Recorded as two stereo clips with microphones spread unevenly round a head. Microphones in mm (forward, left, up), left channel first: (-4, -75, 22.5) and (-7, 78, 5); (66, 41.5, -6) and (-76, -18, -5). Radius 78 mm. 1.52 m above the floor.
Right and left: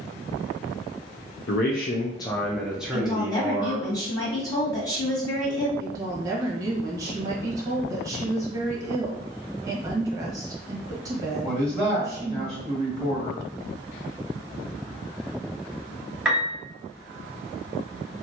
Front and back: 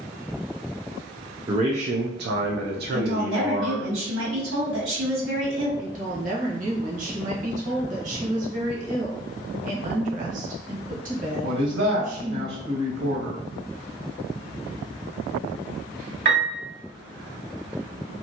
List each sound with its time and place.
1.5 s a man speaking: 90° right, 0.6 m; by 3.9 s 160° left, 1.5 m
2.9 s a woman speaking: 155° right, 1.9 m
5.8 s a woman speaking: 160° left, 1.1 m
11.4 s a man speaking: 175° right, 1.8 m
16.2 s a piano: 175° right, 1.8 m